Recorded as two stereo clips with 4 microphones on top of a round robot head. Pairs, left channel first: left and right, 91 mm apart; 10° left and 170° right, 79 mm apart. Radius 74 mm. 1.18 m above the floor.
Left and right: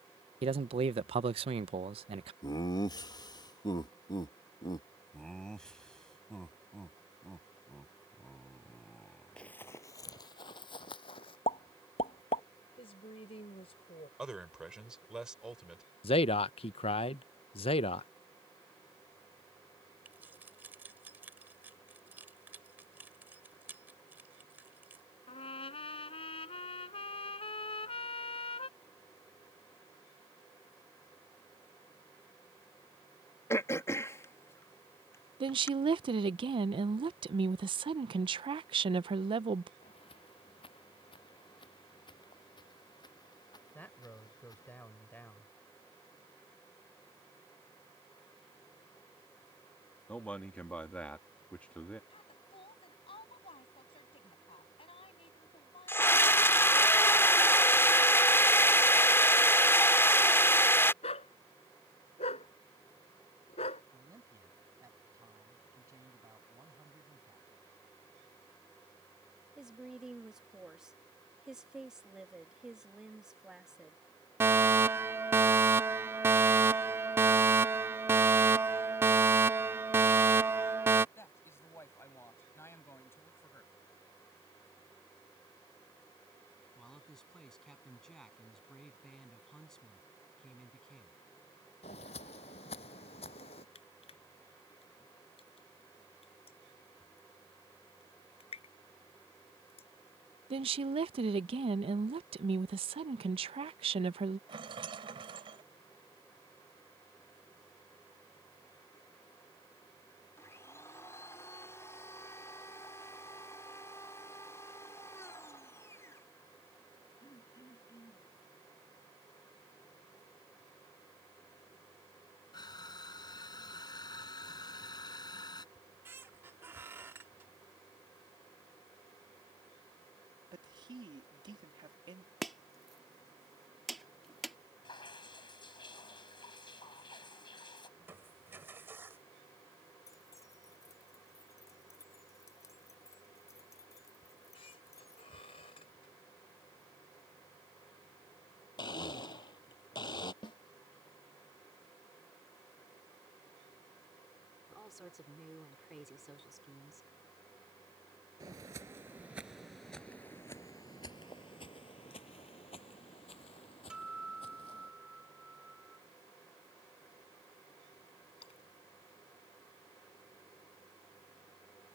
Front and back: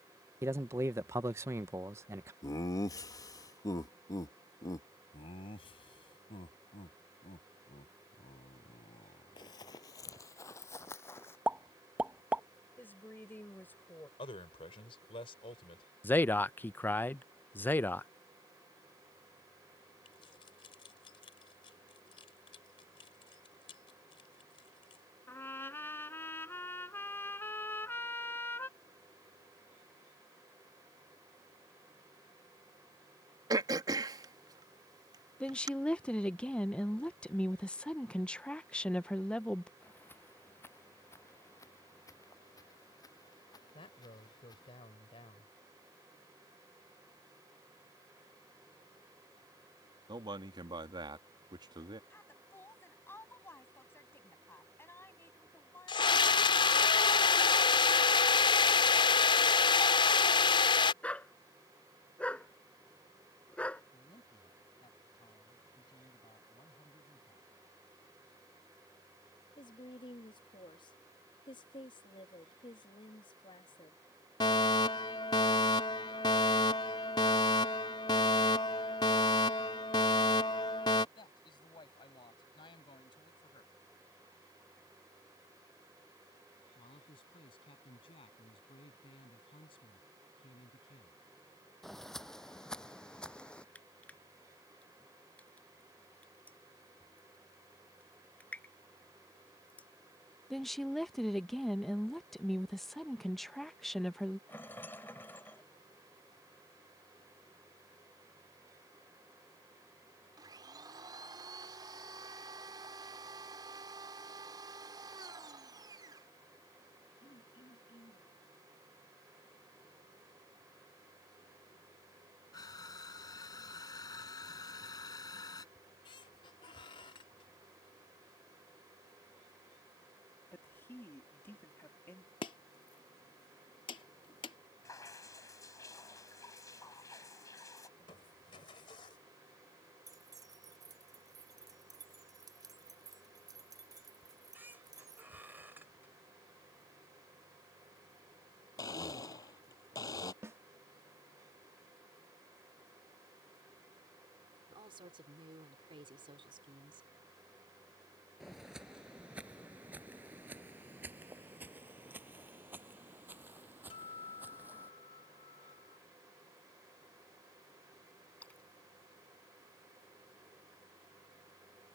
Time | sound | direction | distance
0.4 | a man speaking | 110° right | ?
2.4 | laughter | 50° left | ?
5.1 | laughter | 5° left | ?
9.4 | running footsteps | 15° left | ?
11.5 | a pop | 120° left | ?
12.8 | a woman speaking | 75° left | ?
14.2 | a man speaking | 10° right | ?
16.0 | a man speaking | 80° left | ?
20.1 | keys jangling | 20° right | ?
25.3 | a trumpet | 75° left | ?
33.5 | throat clearing | 155° left | ?
35.4 | a woman speaking | 65° right | ?
39.8 | footsteps | 75° left | ?
43.7 | a man speaking | 20° left | ?
50.1 | a man speaking | 170° left | ?
52.1 | a woman speaking | 70° left | ?
55.9 | a scream | 25° left | ?
61.0 | a dog barking | 85° left | ?
63.9 | a man speaking | 35° right | ?
69.6 | a woman speaking | 5° right | ?
74.4 | a fire alarm | 25° right | ?
81.2 | a man speaking | 30° left | ?
86.8 | a man speaking | 5° left | ?
91.8 | footsteps | 100° left | ?
93.8 | crushing | 85° left | ?
100.5 | a woman speaking | 75° right | ?
104.5 | a rattle | 60° right | ?
110.4 | a blender | 155° left | ?
117.2 | throat clearing | 35° left | ?
122.5 | crushing | 50° left | ?
125.8 | a squeak | 25° right | ?
130.5 | a man speaking | 55° right | ?
132.4 | chopping | straight ahead | ?
134.8 | dripping | 55° left | ?
138.0 | crushing | 25° right | ?
140.1 | keys jangling | 150° left | ?
144.2 | a squeak | 125° left | ?
148.8 | a blender | 50° left | ?
150.4 | a snare drum | 135° left | ?
154.7 | a woman speaking | straight behind | ?
158.4 | footsteps | 80° right | ?
163.9 | a guitar | 10° right | ?
168.4 | a splash | 80° left | ?